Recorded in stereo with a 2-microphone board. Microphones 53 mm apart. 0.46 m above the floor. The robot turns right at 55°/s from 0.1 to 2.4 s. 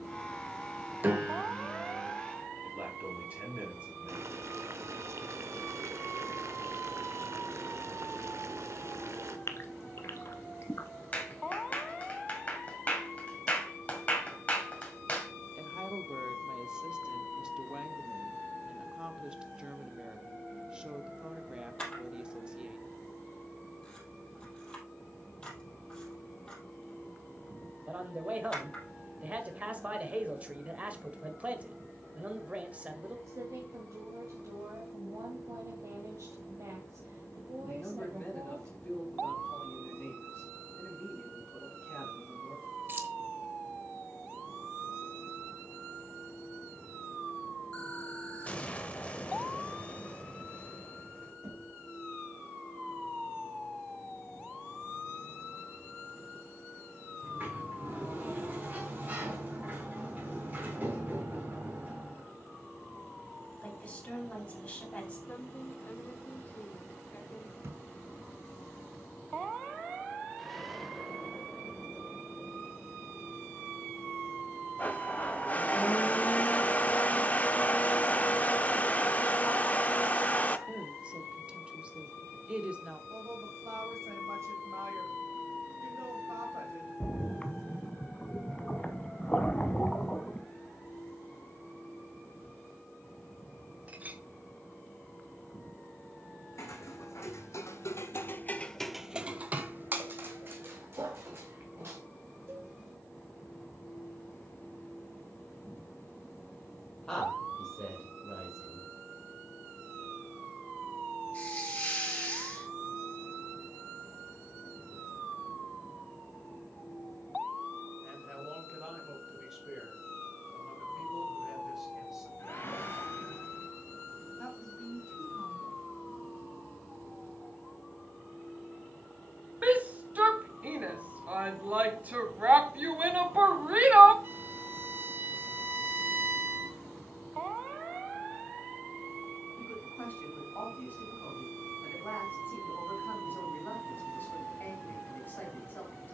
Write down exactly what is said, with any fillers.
It lacked only ten minutes of mayhem. In Heidelberg, my assistant, Mister Wangerman, an accomplished German-American, showed the phonograph to Ready Associate. But on their way home, they had to pass by the hazel tree that Ashputtel had planted, and on the branch sat a little... Slipping from door to door, from one point of vantage to the next, the boys... They numbered men enough to build without calling in their neighbors, and immediately put up a cabin in the north. The stern lights of the ship had something unearthly to said contemptuously, "It is now." Although the flowers I much admire, you know Papa didn't. Ah, he said, rising. And how long can I hope to be spared among a people who have this innocent power? That was being too humble. Mister Penis, I'd like to wrap you in a burrito! With obvious difficulty, but at last seemed to overcome his own reluctance with a sort of angry and excited self-contempt.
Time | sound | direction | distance
1.0 | a piano | 50° right | 1.5 m
2.6 | a man speaking | 25° right (ahead or behind) | 3.5 m
4.1 | boiling | 60° right (ahead or behind) | 0.7 m
9.5 | a gasp | 55° left (ahead or behind) | 1.1 m
11.1 | a clap | 25° left (ahead or behind) | 2.5 m
15.6 | a woman speaking | 15° right (ahead or behind) | 0.8 m
21.8 | a camera shutter | 15° left (ahead or behind) | 3 m
27.8 | a man speaking | 25° right (ahead or behind) | 1.5 m
33.3 | a woman speaking | 65° right (ahead or behind) | 2 m
37.7 | a man speaking | 20° left (ahead or behind) | 3.5 m
42.9 | keys jangling | 40° right (ahead or behind) | 1.1 m
47.7 | an explosion | 25° left (ahead or behind) | 1.1 m
51.4 | knocking | 65° right (ahead or behind) | 3.5 m
57.2 | a sliding door | 35° right (ahead or behind) | 4 m
63.6 | a woman speaking | 25° left (ahead or behind) | 3.5 m
65.3 | a woman speaking | 40° left (ahead or behind) | 1.1 m
67.6 | a thud | 55° right (ahead or behind) | 0.6 m
70.4 | an explosion | centre (ahead or behind) | 1.0 m
74.8 | a blender | 30° left (ahead or behind) | 0.6 m
80.7 | a woman speaking | 20° right (ahead or behind) | 1.0 m
83.1 | a woman speaking | 65° right (ahead or behind) | 3 m
87.0 | a splash | 20° left (ahead or behind) | 0.8 m
93.9 | a clink | 30° right (ahead or behind) | 0.8 m
96.6 | footsteps | 60° left (ahead or behind) | 1.6 m
102.5 | a cowbell | 50° right (ahead or behind) | 2.5 m
107.1 | a woman speaking | 15° left (ahead or behind) | 2 m
111.3 | a hiss | 25° left (ahead or behind) | 3.5 m
118.0 | a man speaking | 5° right (ahead or behind) | 3 m
122.4 | a whoosh | 45° left (ahead or behind) | 1.1 m
124.4 | a woman speaking | 10° left (ahead or behind) | 3 m
129.6 | a shout | 30° right (ahead or behind) | 1.1 m
134.2 | a violin | 40° right (ahead or behind) | 1.3 m
139.6 | a woman speaking | 35° left (ahead or behind) | 4 m